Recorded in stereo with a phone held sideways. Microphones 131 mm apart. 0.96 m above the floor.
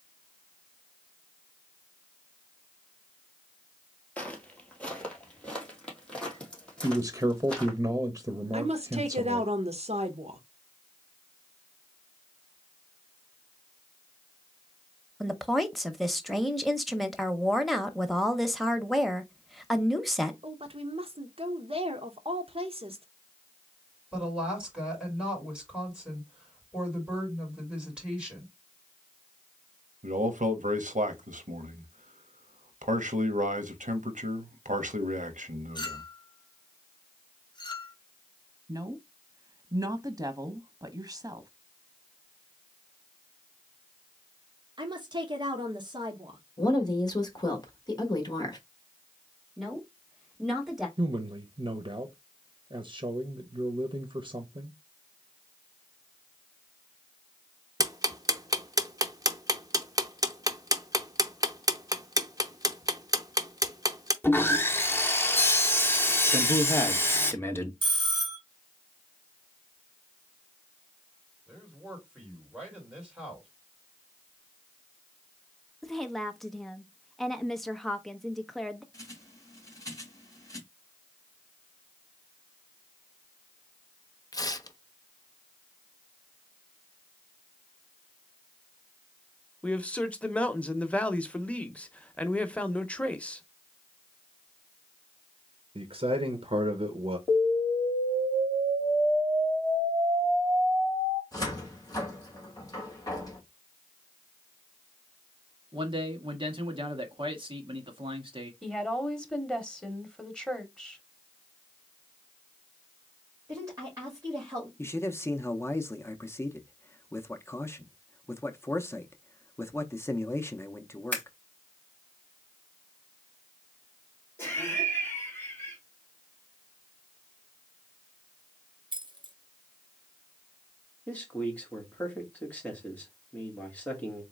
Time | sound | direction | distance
4.2 | footsteps | 10° left (ahead or behind) | 1.2 m
6.8 | a man speaking | 25° right (ahead or behind) | 0.7 m
8.5 | a woman speaking | 55° right (ahead or behind) | 0.9 m
15.2 | a woman speaking | centre (ahead or behind) | 0.6 m
20.4 | a woman speaking | 45° right (ahead or behind) | 1.0 m
24.1 | a woman speaking | 5° right (ahead or behind) | 3.5 m
30.0 | a man speaking | 75° right (ahead or behind) | 1.0 m
35.8 | a clink | 35° left (ahead or behind) | 0.7 m
38.7 | a woman speaking | 30° right (ahead or behind) | 0.6 m
44.8 | a woman speaking | 35° right (ahead or behind) | 1.2 m
46.6 | a woman speaking | 30° left (ahead or behind) | 1.5 m
49.6 | a woman speaking | centre (ahead or behind) | 2.5 m
51.0 | a man speaking | 40° right (ahead or behind) | 0.6 m
57.8 | ticking | 30° right (ahead or behind) | 0.6 m
64.2 | sawing | 15° left (ahead or behind) | 0.7 m
66.3 | a man speaking | 20° left (ahead or behind) | 1.0 m
67.8 | a bell | 40° right (ahead or behind) | 1.6 m
71.5 | a man speaking | 10° right (ahead or behind) | 3.5 m
75.8 | a woman speaking | 5° left (ahead or behind) | 0.8 m
78.9 | a bird | 30° left (ahead or behind) | 2.5 m
84.3 | tearing paper | 30° left (ahead or behind) | 0.5 m
89.6 | a man speaking | 10° left (ahead or behind) | 0.7 m
95.8 | a man speaking | 45° right (ahead or behind) | 0.8 m
97.3 | an explosion | 20° right (ahead or behind) | 2.5 m
101.3 | a cupboard door | 30° left (ahead or behind) | 1.7 m
105.7 | a man speaking | 40° right (ahead or behind) | 1.2 m
108.6 | a woman speaking | 5° left (ahead or behind) | 0.8 m
113.5 | a woman speaking | 20° right (ahead or behind) | 2.5 m
114.8 | a man speaking | 20° left (ahead or behind) | 0.6 m
121.1 | scissors | 15° left (ahead or behind) | 2.5 m
124.4 | laughter | 20° left (ahead or behind) | 2.5 m
128.9 | keys jangling | 35° right (ahead or behind) | 0.5 m
131.1 | a man speaking | 10° left (ahead or behind) | 1.9 m